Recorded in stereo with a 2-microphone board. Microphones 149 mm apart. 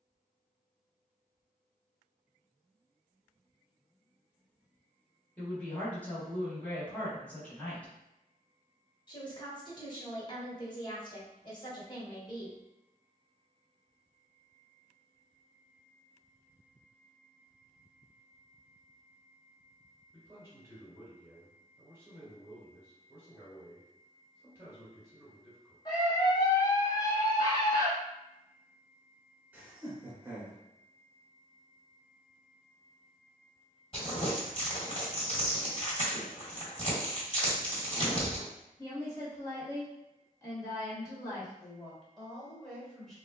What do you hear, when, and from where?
5.4 s a woman speaking: 10° left (ahead or behind), 1.4 m
9.1 s a woman speaking: 30° left (ahead or behind), 1.0 m
20.1 s a man speaking: 15° right (ahead or behind), 1.7 m
25.9 s a scream: 30° left (ahead or behind), 1.4 m
29.5 s laughter: 10° right (ahead or behind), 1.0 m
33.9 s crumpling: 40° left (ahead or behind), 1.9 m
38.8 s a woman speaking: 20° left (ahead or behind), 1.2 m
41.6 s a woman speaking: centre (ahead or behind), 1.1 m